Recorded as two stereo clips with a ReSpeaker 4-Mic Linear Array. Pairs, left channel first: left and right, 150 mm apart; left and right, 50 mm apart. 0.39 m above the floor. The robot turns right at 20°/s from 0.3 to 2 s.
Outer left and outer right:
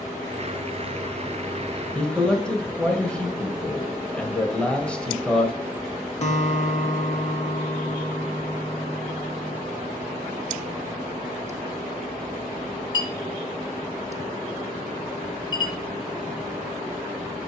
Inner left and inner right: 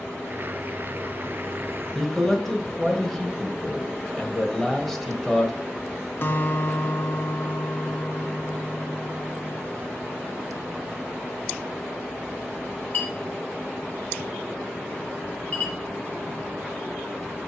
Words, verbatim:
He collected quite a heap of gold, and at last he thought,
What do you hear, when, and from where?
1.9 s a man speaking: 10° left (ahead or behind), 1.4 m; by 5.5 s 5° left (ahead or behind), 1.4 m
6.2 s a guitar: 50° left (ahead or behind), 0.6 m
12.9 s a clink: 30° left (ahead or behind), 1.8 m